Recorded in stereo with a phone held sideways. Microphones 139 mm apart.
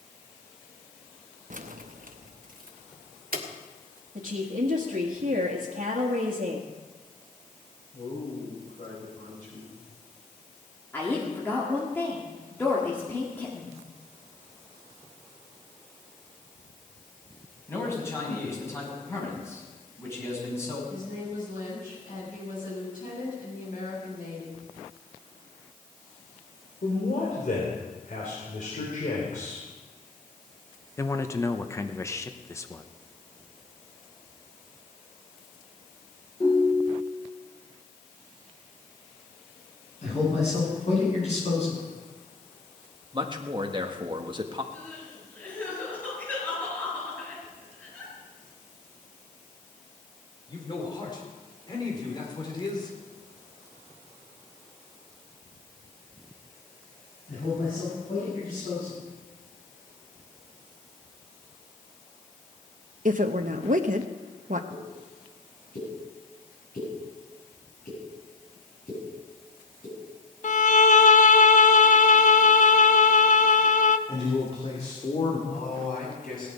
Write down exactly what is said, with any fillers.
The chief industry here is cattle raising. Oh, cried the pond chief. I even forgot one thing, Dorothy's pink kitten. Nor is the Chinese the type of permanence which he has been so... His name was Lynch, and he was a lieutenant in the American Navy. From what, then? Asked Mister Jenks. They wanted to know what kind of a ship this was. I hold myself quite at your disposal. Much more, therefore, was it possible. You've no heart. Any of you, that's what it is. I hold myself quite at your disposal. If it were not wicked, what? And you will place four, oh, I guess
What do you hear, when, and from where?
1.5 s keys jangling: 60° right (ahead or behind), 0.7 m; by 3.5 s 75° right (ahead or behind), 1.8 m
4.2 s a woman speaking: 70° right (ahead or behind), 1.7 m
7.9 s a man speaking: 65° left (ahead or behind), 5 m
10.9 s a woman speaking: 15° left (ahead or behind), 2 m
17.7 s a man speaking: 20° left (ahead or behind), 5.5 m
20.9 s a woman speaking: 70° left (ahead or behind), 7.5 m
26.8 s a man speaking: 65° left (ahead or behind), 3.5 m
31.0 s a man speaking: 20° left (ahead or behind), 0.9 m
36.4 s a ringtone: 30° left (ahead or behind), 8 m
40.0 s a man speaking: 50° left (ahead or behind), 8 m
43.1 s a man speaking: 30° right (ahead or behind), 1.3 m
44.7 s crying: 15° left (ahead or behind), 7.5 m
50.5 s a man speaking: 30° left (ahead or behind), 4 m
57.3 s a man speaking: 60° left (ahead or behind), 8.5 m
63.0 s a woman speaking: 65° right (ahead or behind), 0.8 m
64.7 s a pop: 80° left, 6 m
70.4 s a violin: 60° left (ahead or behind), 0.6 m
74.1 s a man speaking: 45° left (ahead or behind), 2.5 m
75.5 s a man speaking: 65° left (ahead or behind), 7 m